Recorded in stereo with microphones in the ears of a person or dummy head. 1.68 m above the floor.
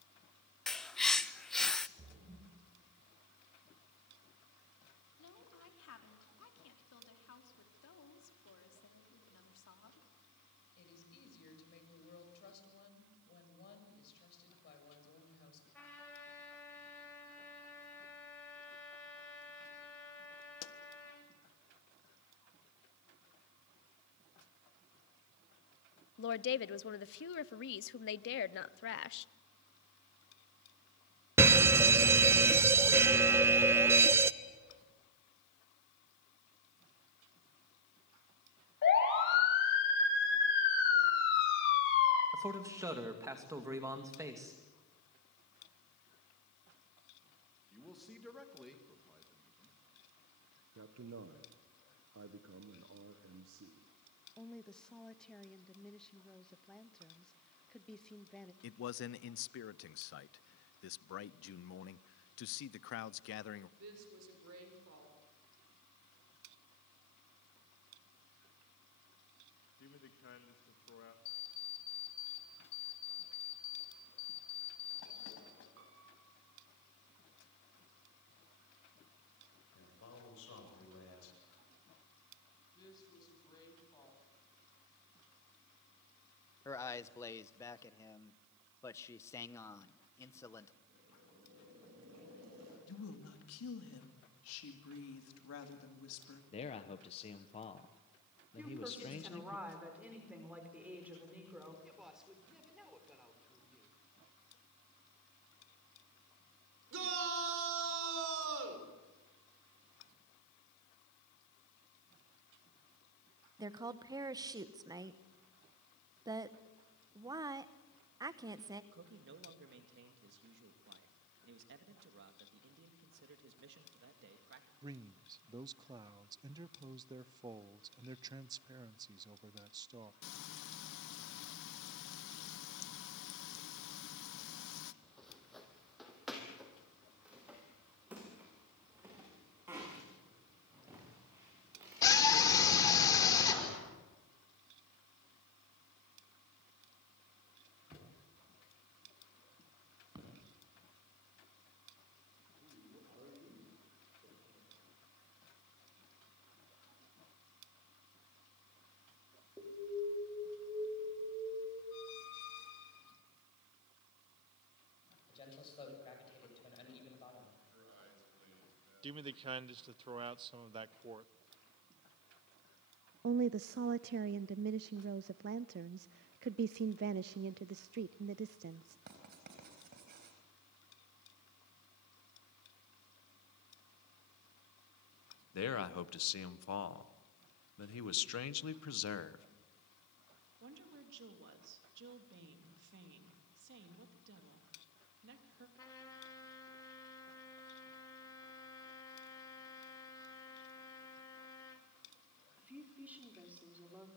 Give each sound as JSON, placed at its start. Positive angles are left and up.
{"t": 0.7, "sound": "a bird", "side_deg": 5, "distance_m": 0.5}
{"t": 2.0, "sound": "a splash", "side_deg": -25, "distance_m": 7.0}
{"t": 5.2, "sound": "a woman speaking", "side_deg": 80, "distance_m": 4.0}
{"t": 10.8, "sound": "a woman speaking", "side_deg": 55, "distance_m": 7.5}
{"t": 15.7, "sound": "a trumpet", "side_deg": 10, "distance_m": 8.0}
{"t": 20.6, "sound": "a pop", "side_deg": 70, "distance_m": 1.6}
{"t": 26.2, "sound": "a woman speaking", "side_deg": 60, "distance_m": 0.9}
{"t": 31.4, "sound": "a fire alarm", "side_deg": -15, "distance_m": 0.6}
{"t": 38.8, "sound": "a siren", "side_deg": 60, "distance_m": 7.0}
{"t": 42.3, "sound": "a man speaking", "side_deg": -10, "distance_m": 2.5}
{"t": 47.7, "sound": "a man speaking", "side_deg": 0, "distance_m": 2.5}
{"t": 50.8, "sound": "a man speaking", "side_deg": -70, "distance_m": 1.4}
{"t": 54.4, "sound": "a woman speaking", "side_deg": 0, "distance_m": 0.9}
{"t": 58.6, "sound": "a man speaking", "side_deg": 65, "distance_m": 0.6}
{"t": 63.8, "sound": "a woman speaking", "side_deg": -90, "distance_m": 7.0}
{"t": 69.8, "sound": "a man speaking", "side_deg": 65, "distance_m": 1.8}
{"t": 71.2, "sound": "an alarm clock", "side_deg": 75, "distance_m": 4.5}
{"t": 75.8, "sound": "a piano", "side_deg": -60, "distance_m": 4.5}
{"t": 79.7, "sound": "a man speaking", "side_deg": 80, "distance_m": 9.0}
{"t": 82.8, "sound": "a woman speaking", "side_deg": 20, "distance_m": 9.5}
{"t": 86.7, "sound": "a man speaking", "side_deg": 10, "distance_m": 1.1}
{"t": 90.9, "sound": "boiling", "side_deg": -85, "distance_m": 9.5}
{"t": 92.9, "sound": "a woman speaking", "side_deg": 75, "distance_m": 2.5}
{"t": 96.5, "sound": "a man speaking", "side_deg": 30, "distance_m": 1.2}
{"t": 98.6, "sound": "a woman speaking", "side_deg": -5, "distance_m": 5.0}
{"t": 101.8, "sound": "a woman speaking", "side_deg": -5, "distance_m": 4.5}
{"t": 106.9, "sound": "a shout", "side_deg": -80, "distance_m": 5.5}
{"t": 113.6, "sound": "a woman speaking", "side_deg": -15, "distance_m": 1.0}
{"t": 118.9, "sound": "a man speaking", "side_deg": -55, "distance_m": 2.5}
{"t": 124.8, "sound": "a man speaking", "side_deg": -25, "distance_m": 0.6}
{"t": 130.2, "sound": "frying", "side_deg": 65, "distance_m": 1.0}
{"t": 135.0, "sound": "footsteps", "side_deg": 5, "distance_m": 4.0}
{"t": 142.0, "sound": "a scream", "side_deg": 15, "distance_m": 5.5}
{"t": 147.9, "sound": "hammering", "side_deg": -20, "distance_m": 5.5}
{"t": 152.6, "sound": "a man speaking", "side_deg": -40, "distance_m": 6.0}
{"t": 159.6, "sound": "an alarm", "side_deg": -5, "distance_m": 6.0}
{"t": 161.9, "sound": "a squeak", "side_deg": 75, "distance_m": 6.0}
{"t": 165.3, "sound": "a man speaking", "side_deg": 25, "distance_m": 9.0}
{"t": 167.7, "sound": "a man speaking", "side_deg": -80, "distance_m": 8.0}
{"t": 169.0, "sound": "a man speaking", "side_deg": -30, "distance_m": 0.6}
{"t": 173.2, "sound": "a woman speaking", "side_deg": -60, "distance_m": 0.5}
{"t": 179.1, "sound": "writing", "side_deg": -45, "distance_m": 3.5}
{"t": 185.5, "sound": "a man speaking", "side_deg": 85, "distance_m": 1.2}
{"t": 190.6, "sound": "a woman speaking", "side_deg": -70, "distance_m": 3.0}
{"t": 195.8, "sound": "a trumpet", "side_deg": 15, "distance_m": 3.5}
{"t": 202.6, "sound": "a woman speaking", "side_deg": -10, "distance_m": 4.5}